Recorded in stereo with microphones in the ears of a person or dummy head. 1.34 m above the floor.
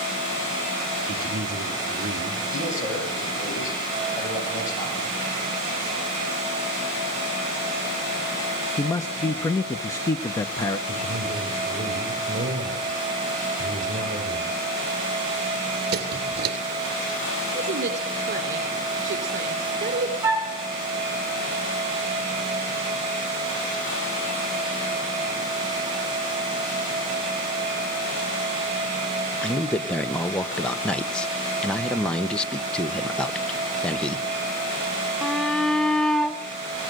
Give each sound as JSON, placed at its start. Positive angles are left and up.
{"t": 1.1, "sound": "a man speaking", "side_deg": -50, "distance_m": 3.5}
{"t": 2.5, "sound": "a man speaking", "side_deg": 20, "distance_m": 9.5}
{"t": 8.8, "sound": "a man speaking", "side_deg": 20, "distance_m": 0.7}
{"t": 10.9, "sound": "a man speaking", "side_deg": -45, "distance_m": 5.0}
{"t": 15.9, "sound": "a squeak", "side_deg": -55, "distance_m": 3.0}
{"t": 17.6, "sound": "a woman speaking", "side_deg": -50, "distance_m": 3.5}
{"t": 20.2, "sound": "a flute", "side_deg": -15, "distance_m": 1.6}
{"t": 29.4, "sound": "a man speaking", "side_deg": 5, "distance_m": 1.2}
{"t": 35.2, "sound": "a shout", "side_deg": 5, "distance_m": 1.1}